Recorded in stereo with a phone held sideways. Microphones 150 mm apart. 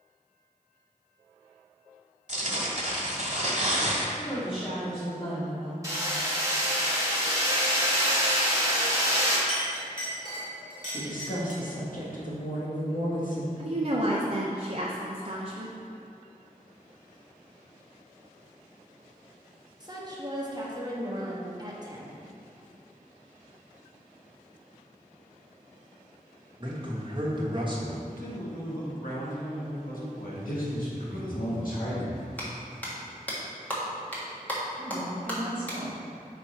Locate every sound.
2.3 s tearing paper: 55° right (ahead or behind), 1.3 m
4.2 s a woman speaking: 35° left (ahead or behind), 2 m
5.8 s hammering: 20° right (ahead or behind), 1.5 m
9.5 s a clink: 60° left (ahead or behind), 1.7 m
10.9 s a woman speaking: 65° left (ahead or behind), 1.6 m
13.6 s a woman speaking: 45° right (ahead or behind), 0.6 m
19.8 s a woman speaking: 30° right (ahead or behind), 1.1 m
26.6 s a man speaking: 35° right (ahead or behind), 1.2 m
28.1 s a man speaking: 70° left (ahead or behind), 1.5 m
30.3 s a man speaking: 70° left (ahead or behind), 1.6 m
32.4 s a clap: 10° left (ahead or behind), 1.2 m
34.8 s a woman speaking: 70° right (ahead or behind), 1.2 m